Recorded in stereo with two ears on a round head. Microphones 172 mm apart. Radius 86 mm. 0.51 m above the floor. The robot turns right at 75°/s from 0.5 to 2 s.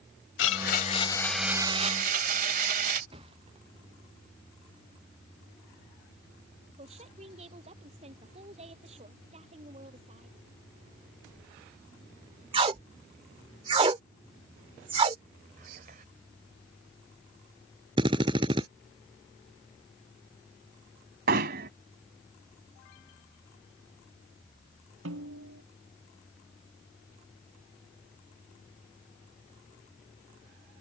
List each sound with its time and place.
0.4 s a blender: 115° left; by 3.0 s 135° right
3.1 s a thud: 30° right (ahead or behind)
6.8 s a woman speaking: 35° right (ahead or behind)
12.5 s tape being pulled: 25° right (ahead or behind)
15.6 s whispering: 50° right (ahead or behind)
18.0 s a drill: 25° right (ahead or behind)
21.3 s hammering: 55° right (ahead or behind)
25.1 s a snare drum: 80° right